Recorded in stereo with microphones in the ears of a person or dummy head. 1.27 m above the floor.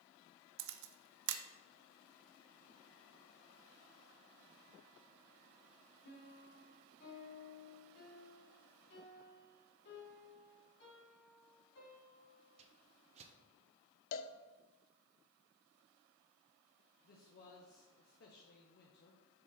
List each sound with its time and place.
0.6 s a camera shutter: 70° right (ahead or behind), 0.5 m
6.0 s a piano: 60° left (ahead or behind), 3 m
12.6 s a whoosh: 30° right (ahead or behind), 0.6 m
14.1 s a cowbell: 50° left (ahead or behind), 0.5 m
17.0 s a man speaking: 55° left (ahead or behind), 0.9 m